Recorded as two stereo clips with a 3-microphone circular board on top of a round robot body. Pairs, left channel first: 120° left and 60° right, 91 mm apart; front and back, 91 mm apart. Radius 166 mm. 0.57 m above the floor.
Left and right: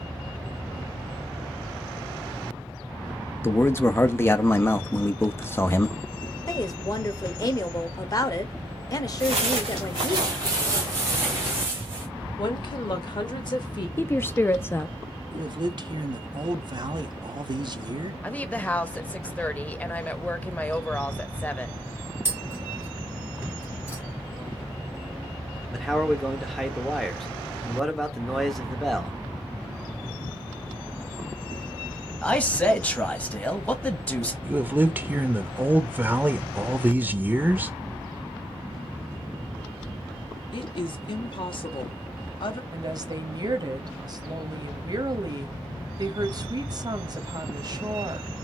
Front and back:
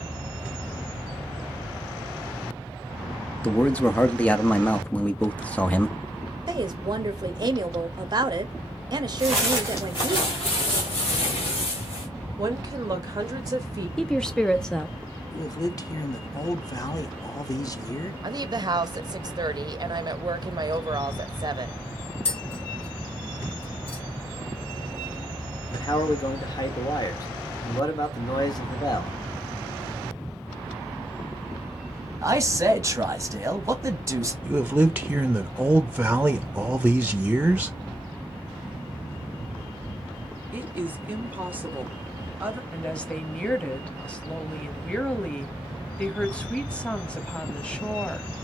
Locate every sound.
3.4 s a man speaking: 65° left, 0.8 m
6.5 s a woman speaking: 155° left, 1.0 m
9.2 s footsteps: 100° right, 0.7 m; by 12.1 s 10° left, 1.7 m
12.4 s a woman speaking: 140° left, 1.3 m
14.0 s a woman speaking: 75° left, 0.6 m
15.3 s a man speaking: 40° right, 1.1 m
18.2 s a woman speaking: 175° right, 0.8 m
22.2 s tapping: 10° left, 1.5 m
25.7 s a man speaking: 30° left, 1.4 m
32.2 s a man speaking: straight behind, 1.2 m
34.4 s a man speaking: 120° right, 0.7 m
40.5 s a woman speaking: 110° left, 1.2 m
42.7 s a woman speaking: 75° right, 1.1 m